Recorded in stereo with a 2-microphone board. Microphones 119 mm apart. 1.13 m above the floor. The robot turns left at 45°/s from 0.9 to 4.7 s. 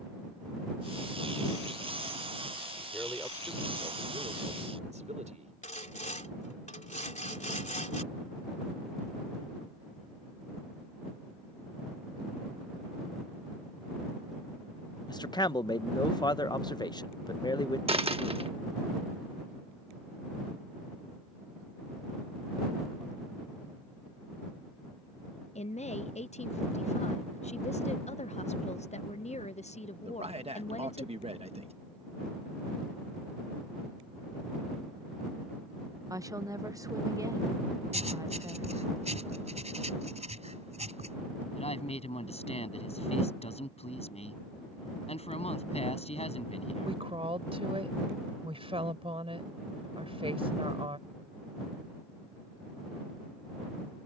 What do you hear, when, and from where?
2.8 s a man speaking: 15° left; by 5.5 s 75° right
5.6 s sawing: 80° left
15.1 s a man speaking: 35° left (ahead or behind)
17.9 s a dropped coin: 50° right (ahead or behind)
25.6 s a woman speaking: 65° left (ahead or behind)
30.1 s a man speaking: 60° right (ahead or behind)
36.1 s a woman speaking: 30° right (ahead or behind)
37.9 s writing: 65° right (ahead or behind)
41.5 s a woman speaking: 60° left (ahead or behind)
46.9 s a woman speaking: 50° right (ahead or behind)